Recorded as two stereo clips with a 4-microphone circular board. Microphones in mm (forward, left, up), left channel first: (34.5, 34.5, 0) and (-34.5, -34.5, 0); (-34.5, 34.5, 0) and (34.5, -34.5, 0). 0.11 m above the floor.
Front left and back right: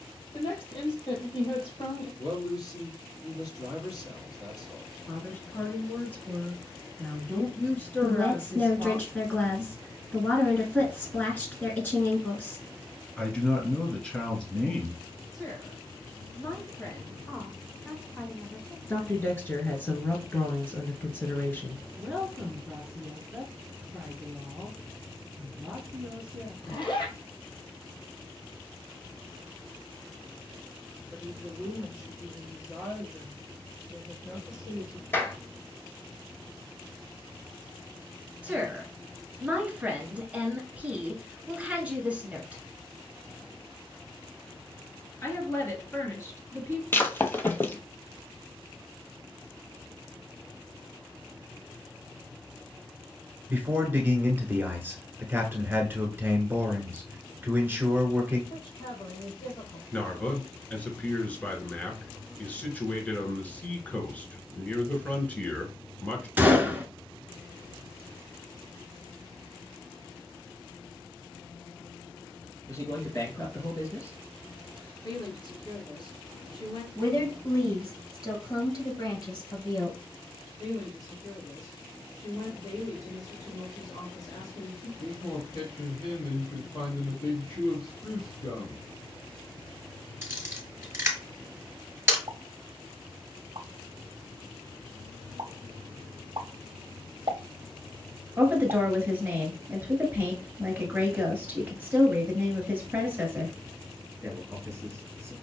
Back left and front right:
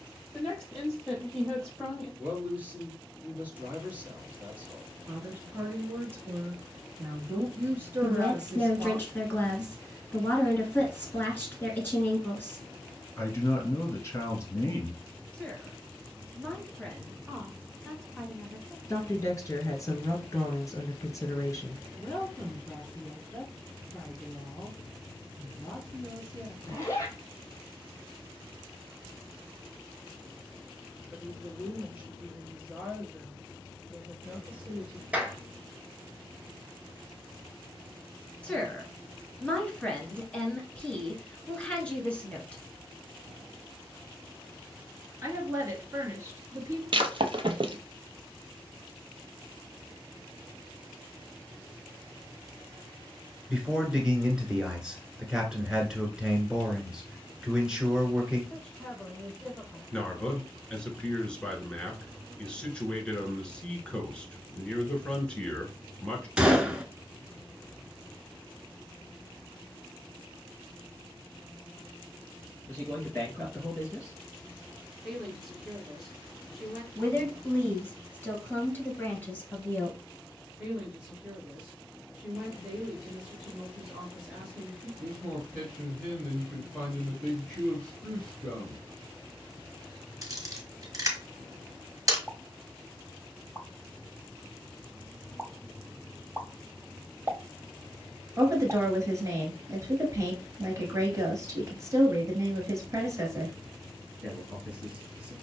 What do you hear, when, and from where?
0.3 s a woman speaking: 50° left, 3 m
2.2 s a man speaking: 25° left, 1.5 m
5.1 s a woman speaking: 5° right, 1.1 m
8.0 s a woman speaking: 100° left, 1.8 m
13.2 s a man speaking: 115° left, 1.2 m
15.3 s a woman speaking: 70° left, 1.7 m
17.3 s a woman speaking: 60° left, 1.5 m
18.9 s a woman speaking: 100° left, 1.4 m
22.0 s a woman speaking: 150° left, 1.5 m
26.6 s a zipper: 80° left, 1.0 m
31.1 s a woman speaking: 20° left, 1.9 m
35.1 s a clap: 10° left, 0.9 m
38.4 s a woman speaking: 175° right, 1.1 m
45.2 s a woman speaking: straight ahead, 1.9 m
46.9 s breaking glass: 20° right, 0.6 m
53.5 s a man speaking: 110° right, 1.1 m
58.5 s a woman speaking: 50° left, 3 m
59.9 s a man speaking: 80° left, 1.1 m
66.4 s a gunshot: 105° right, 0.7 m
72.7 s a man speaking: 80° left, 2 m
75.0 s a woman speaking: 45° left, 1.5 m
77.0 s a woman speaking: 75° left, 1.6 m
80.6 s a woman speaking: 35° left, 1.5 m
85.0 s a man speaking: 60° left, 2 m
90.2 s a camera shutter: 75° right, 1.2 m
92.3 s a pop: 110° right, 0.8 m
98.4 s a woman speaking: 75° right, 1.3 m
104.2 s a man speaking: 105° right, 1.6 m